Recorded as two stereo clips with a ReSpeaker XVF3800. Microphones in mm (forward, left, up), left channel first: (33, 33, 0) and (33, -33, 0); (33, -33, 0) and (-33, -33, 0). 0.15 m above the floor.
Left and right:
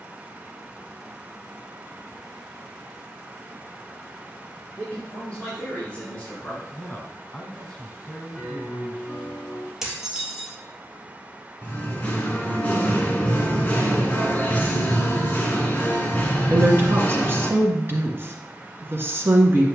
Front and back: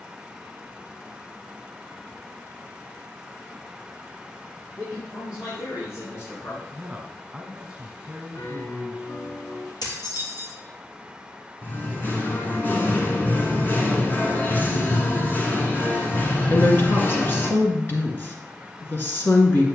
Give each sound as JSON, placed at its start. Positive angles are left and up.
{"t": 4.8, "sound": "a man speaking", "azimuth_deg": 15, "distance_m": 4.5}
{"t": 6.7, "sound": "a man speaking", "azimuth_deg": 140, "distance_m": 1.2}
{"t": 8.3, "sound": "a piano", "azimuth_deg": 15, "distance_m": 1.7}
{"t": 9.8, "sound": "dishes clattering", "azimuth_deg": -5, "distance_m": 2.5}
{"t": 11.6, "sound": "singing", "azimuth_deg": 35, "distance_m": 1.6}
{"t": 16.5, "sound": "a woman speaking", "azimuth_deg": -50, "distance_m": 1.9}